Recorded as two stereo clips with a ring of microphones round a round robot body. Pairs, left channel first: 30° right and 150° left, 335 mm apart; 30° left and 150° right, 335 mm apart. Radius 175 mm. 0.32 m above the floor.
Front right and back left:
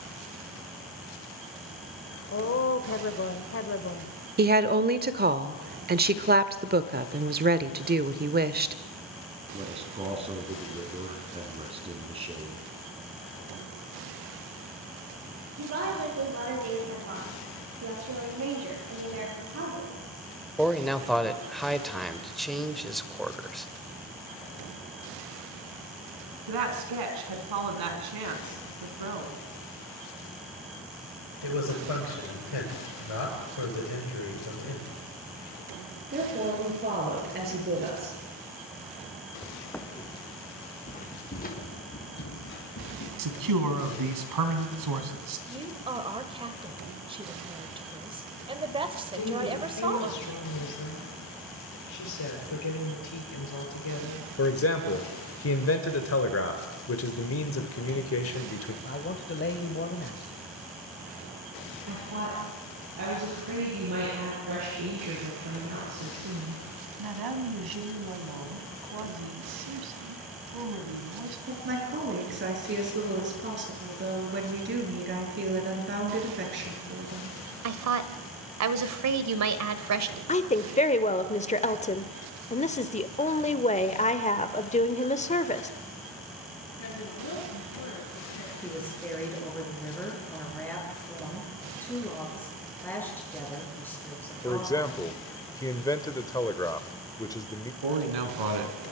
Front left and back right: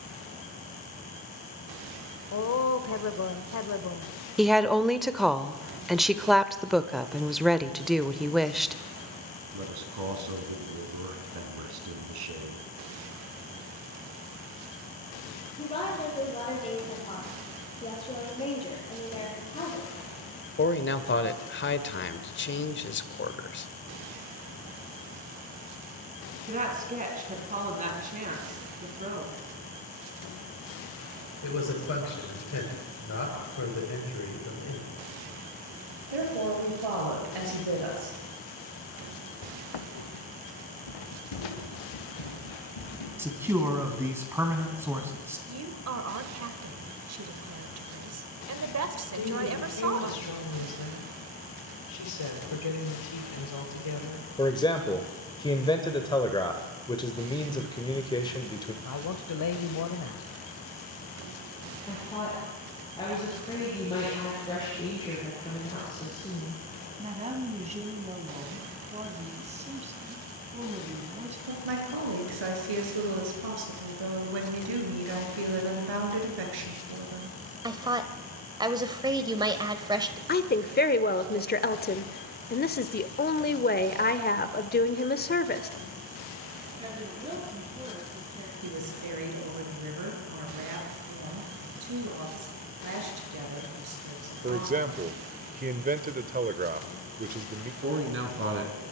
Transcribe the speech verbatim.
He had only to call, and she clapped the book up and was ready to do what he wished. Let us cross over the river and rest in the shade. Goodbye, little Violet Papa. Bless you on the manger and the American cowboy. Rory now thought it high time to change his quarters. That sketch had followed that chance, the throw. It was a punch intent, not for the injuries of any. Therefore we followed as he bid us. Secure of these permanent sources. You are our captain, she declared to Grace, and the best centaur I ever saw. What's wrong, Riesling? She said, forgetting the chieftains altogether. For example, he invented the telegraph, which is the means of communication between... I won't delay you more than that. I thought... I was afraid we might have fresh dangers are coming up so soon. Madame Eugenie Nolan, Claudine Simpson, formerly yours. With my colleagues, I see as little as possible, though when we do meet, I feel an unbounded affection for them. I thought... I was afraid you might add fresh... I think very well of Mister Elton, and this is the only way I have of doing him a service. President Wilson sort of suspects he was ferried over the river on a raft form, two logs lashed together with strips of For example, he invented the telegraph, which is the... Rory now thought it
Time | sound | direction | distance
2.3 | a woman speaking | 5° left | 1.4 m
4.4 | a woman speaking | 120° left | 0.9 m
9.5 | a man speaking | 135° right | 3.5 m
15.6 | a woman speaking | 105° left | 9 m
20.6 | a man speaking | 60° left | 1.4 m
26.5 | a woman speaking | 145° left | 4.5 m
31.4 | a man speaking | 15° right | 7.5 m
36.1 | a woman speaking | 145° right | 8 m
39.4 | footsteps | 60° left | 2 m
43.2 | a man speaking | 125° left | 3 m
45.5 | a woman speaking | 140° right | 1.9 m
49.1 | a woman speaking | 10° left | 8 m
54.4 | a man speaking | 40° right | 1.5 m
58.8 | a man speaking | 20° left | 1.4 m
61.9 | a woman speaking | 105° left | 9 m
67.0 | a woman speaking | 140° left | 3 m
71.5 | a woman speaking | 150° right | 7 m
77.6 | a woman speaking | 135° left | 1.6 m
80.3 | a woman speaking | 15° left | 1.1 m
86.8 | a woman speaking | 75° right | 7 m
88.6 | a woman speaking | 115° right | 6 m
94.4 | a man speaking | 105° right | 1.0 m
97.8 | a man speaking | 155° left | 4 m